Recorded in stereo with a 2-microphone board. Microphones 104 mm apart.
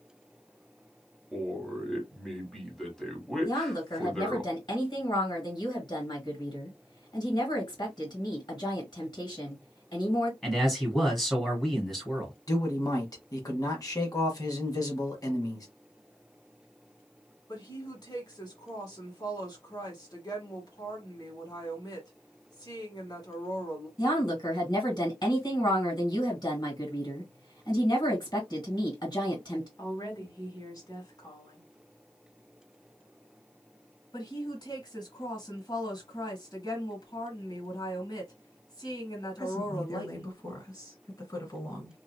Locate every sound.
1.3 s a man speaking: centre (ahead or behind), 1.2 m
3.5 s a woman speaking: 45° left (ahead or behind), 2.5 m
10.4 s a man speaking: centre (ahead or behind), 1.8 m
12.5 s a man speaking: 35° left (ahead or behind), 1.3 m
17.5 s a woman speaking: 40° left (ahead or behind), 1.8 m
24.0 s a woman speaking: 45° left (ahead or behind), 2 m
29.8 s a woman speaking: 35° left (ahead or behind), 2.0 m
34.1 s a woman speaking: 45° left (ahead or behind), 2 m
39.4 s a woman speaking: 35° left (ahead or behind), 2.5 m